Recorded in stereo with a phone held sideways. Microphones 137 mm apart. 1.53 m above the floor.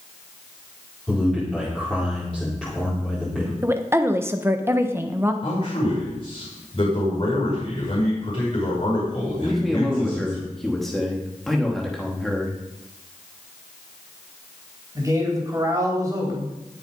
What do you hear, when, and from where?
1.1 s a man speaking: 10° left (ahead or behind), 4 m
3.6 s a woman speaking: 15° right (ahead or behind), 1.3 m
5.4 s a man speaking: 45° left (ahead or behind), 6 m
9.4 s a man speaking: 5° left (ahead or behind), 3 m
14.9 s a man speaking: 25° right (ahead or behind), 4.5 m